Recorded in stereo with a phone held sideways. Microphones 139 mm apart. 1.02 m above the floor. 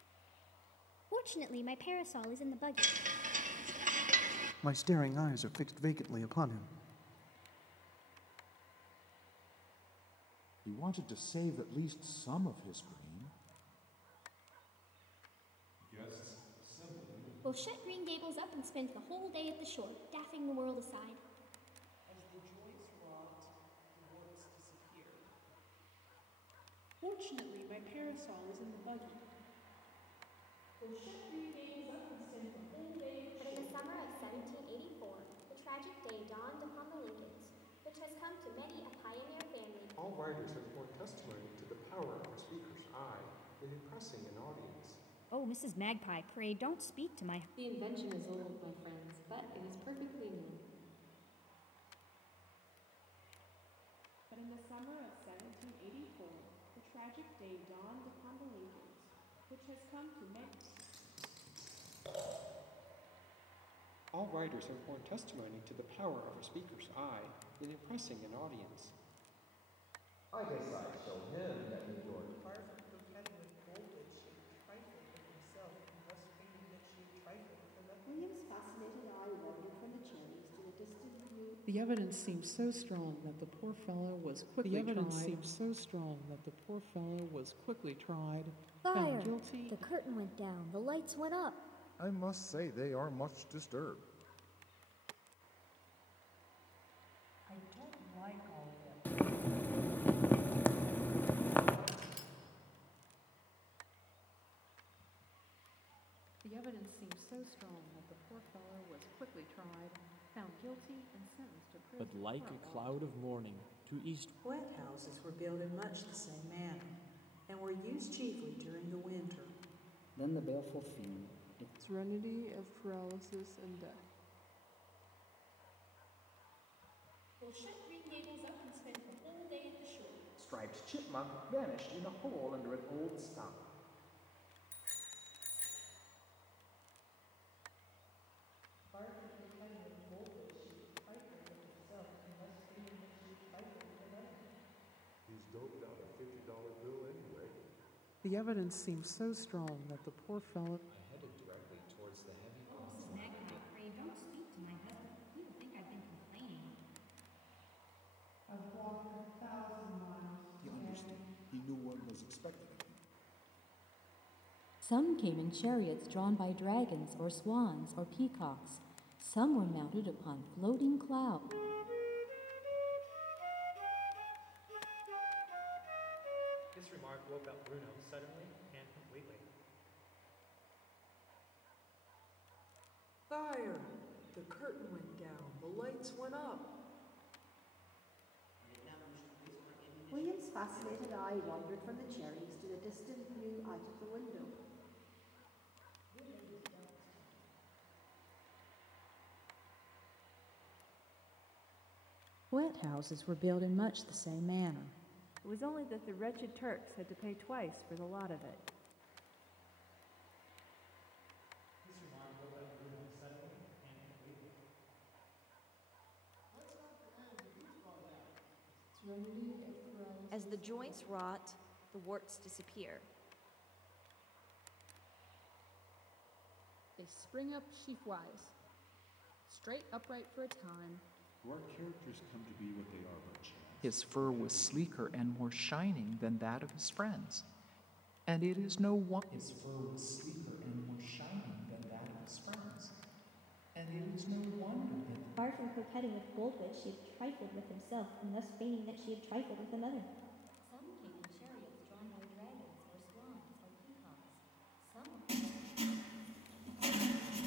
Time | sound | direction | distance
1.1 | a woman speaking | 65° left (ahead or behind) | 0.6 m
2.8 | a chime | 70° right (ahead or behind) | 0.8 m
4.6 | a man speaking | 25° left (ahead or behind) | 0.6 m
10.7 | a woman speaking | 35° left (ahead or behind) | 0.7 m
15.8 | a man speaking | 10° right (ahead or behind) | 8 m
17.4 | a woman speaking | 50° right (ahead or behind) | 1.7 m
22.1 | a woman speaking | 80° right | 5.5 m
27.0 | a woman speaking | 70° right (ahead or behind) | 3 m
30.8 | a woman speaking | 55° left (ahead or behind) | 6 m
33.4 | a woman speaking | 30° left (ahead or behind) | 4 m
40.0 | a man speaking | 25° left (ahead or behind) | 4 m
45.3 | a woman speaking | 60° left (ahead or behind) | 0.6 m
47.6 | a woman speaking | 40° right (ahead or behind) | 3.5 m
54.3 | a woman speaking | 55° right (ahead or behind) | 2 m
60.6 | scissors | 5° right (ahead or behind) | 9 m
64.1 | a man speaking | 60° right (ahead or behind) | 1.8 m
70.3 | a woman speaking | 30° left (ahead or behind) | 4.5 m
72.4 | a woman speaking | 20° left (ahead or behind) | 5 m
78.1 | a woman speaking | 60° left (ahead or behind) | 3 m
81.7 | a woman speaking | 70° right (ahead or behind) | 1.1 m
84.6 | a woman speaking | 55° right (ahead or behind) | 0.7 m
88.8 | a woman speaking | 35° right (ahead or behind) | 0.8 m
92.0 | a man speaking | 20° left (ahead or behind) | 0.5 m
97.5 | a woman speaking | 15° right (ahead or behind) | 5 m
99.0 | boiling | 15° left (ahead or behind) | 1.0 m
101.9 | breaking glass | 85° right | 2.5 m
106.4 | a woman speaking | 10° right (ahead or behind) | 2 m
112.0 | a man speaking | 40° right (ahead or behind) | 0.7 m
114.4 | a woman speaking | 20° right (ahead or behind) | 3 m
120.2 | a man speaking | 55° left (ahead or behind) | 1.8 m
121.8 | a woman speaking | 20° right (ahead or behind) | 1.0 m
127.4 | a woman speaking | 65° right (ahead or behind) | 6 m
130.4 | a man speaking | centre (ahead or behind) | 2.5 m
134.7 | a bicycle bell | 15° left (ahead or behind) | 6 m
138.9 | a woman speaking | 35° left (ahead or behind) | 5 m
145.3 | a man speaking | 25° right (ahead or behind) | 3 m
148.2 | a woman speaking | 20° left (ahead or behind) | 0.7 m
150.9 | a man speaking | 45° right (ahead or behind) | 4 m
152.7 | a woman speaking | 80° right | 9 m
158.5 | a woman speaking | 80° left | 5.5 m
160.6 | a man speaking | 55° left (ahead or behind) | 1.8 m
164.8 | a woman speaking | 35° left (ahead or behind) | 1.0 m
171.5 | a flute | 60° right (ahead or behind) | 1.0 m
176.8 | a man speaking | 10° right (ahead or behind) | 3.5 m
183.3 | a woman speaking | 5° left (ahead or behind) | 3 m
188.6 | a man speaking | 70° left (ahead or behind) | 6.5 m
190.1 | a woman speaking | 10° right (ahead or behind) | 3 m
196.1 | a woman speaking | 65° left (ahead or behind) | 5 m
202.5 | a woman speaking | 30° right (ahead or behind) | 0.5 m
205.4 | a woman speaking | 15° left (ahead or behind) | 0.7 m
211.8 | a man speaking | 25° right (ahead or behind) | 7 m
216.5 | a man speaking | 30° right (ahead or behind) | 8 m
218.9 | a woman speaking | 30° right (ahead or behind) | 5 m
220.3 | a woman speaking | 5° left (ahead or behind) | 1.0 m
227.0 | a woman speaking | 30° right (ahead or behind) | 0.6 m
231.4 | a man speaking | 55° left (ahead or behind) | 2 m
233.8 | a woman speaking | 5° right (ahead or behind) | 0.7 m
239.3 | a woman speaking | 85° right | 5.5 m
245.4 | a woman speaking | 50° right (ahead or behind) | 1.7 m
250.6 | a woman speaking | 5° right (ahead or behind) | 5.5 m
255.3 | writing | 45° right (ahead or behind) | 3 m